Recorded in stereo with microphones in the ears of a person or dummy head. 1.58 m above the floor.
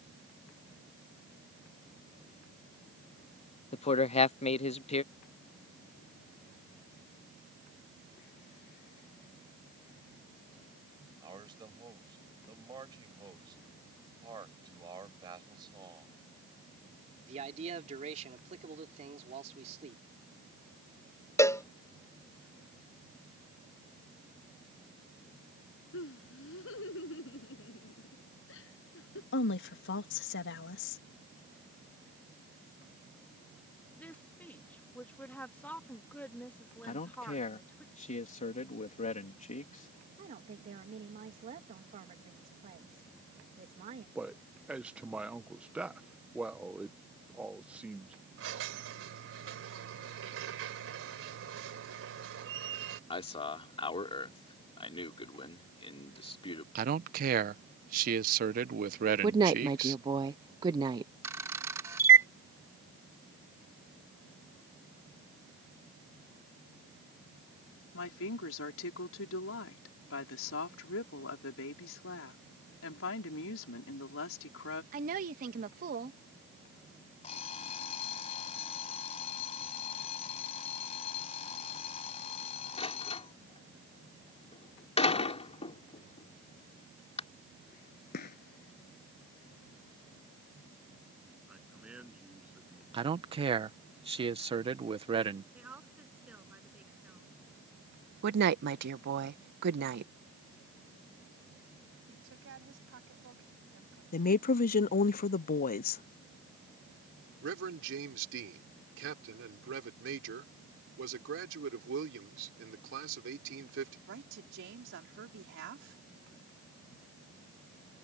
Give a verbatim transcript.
The porter half made his appearance. Ours the host, the marching host. Hark to our battle song. The idea of duration applicable to things whilst we sleep. Only for faults, said Alice. This speech, which would have softened good Missus Lynde's I don't heart, care, she asserted with reddened cheeks. I don't think there are many mice left on Farmer Green's place. It's my... But as to my uncle's death, well, it all seems... I saw our Earth. I knew Goodwin, indisputable. I don't care, she asserted with reddened cheeks. Good night, cheeks. My dear boy. Good night. My fingers are tickled to delight by the soft ripple of the baby's laugh, and find amusement in the lusty crub. I know you think him a fool. I don't care, she asserted with reddened. They all stood still by the big stone. Good night, my dear boy. Good night. He took out his pocketbook. They made provision only for the boys. Reverend James Dean, captain and brevet major, was a graduate of Williams in the class of eighteen fifty. Write to James on her behalf?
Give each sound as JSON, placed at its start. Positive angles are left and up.
{"t": 3.7, "sound": "a man speaking", "side_deg": 35}
{"t": 11.2, "sound": "a man speaking", "side_deg": -25}
{"t": 17.3, "sound": "a man speaking", "side_deg": -40}
{"t": 21.4, "sound": "a cowbell", "side_deg": 15}
{"t": 25.9, "sound": "laughter", "side_deg": 70}
{"t": 29.3, "sound": "a woman speaking", "side_deg": 65}
{"t": 34.0, "sound": "a woman speaking", "side_deg": 10}
{"t": 36.8, "sound": "a man speaking", "side_deg": 40}
{"t": 40.2, "sound": "a woman speaking", "side_deg": -45}
{"t": 44.1, "sound": "a man speaking", "side_deg": -10}
{"t": 48.4, "sound": "a squeak", "side_deg": -80}
{"t": 53.1, "sound": "a man speaking", "side_deg": 30}
{"t": 56.8, "sound": "a man speaking", "side_deg": -50}
{"t": 59.2, "sound": "a woman speaking", "side_deg": -25}
{"t": 61.2, "sound": "a camera shutter", "side_deg": -15}
{"t": 67.9, "sound": "a woman speaking", "side_deg": 75}
{"t": 74.9, "sound": "a woman speaking", "side_deg": -50}
{"t": 77.2, "sound": "an alarm clock", "side_deg": 35}
{"t": 82.8, "sound": "a door slam", "side_deg": 35}
{"t": 88.1, "sound": "a gunshot", "side_deg": 55}
{"t": 91.5, "sound": "a man speaking", "side_deg": -10}
{"t": 92.9, "sound": "a man speaking", "side_deg": -30}
{"t": 95.5, "sound": "a woman speaking", "side_deg": -10}
{"t": 98.2, "sound": "a woman speaking", "side_deg": -60}
{"t": 102.1, "sound": "a woman speaking", "side_deg": -85}
{"t": 104.1, "sound": "a woman speaking", "side_deg": 45}
{"t": 107.4, "sound": "a man speaking", "side_deg": -75}
{"t": 114.1, "sound": "a woman speaking", "side_deg": -70}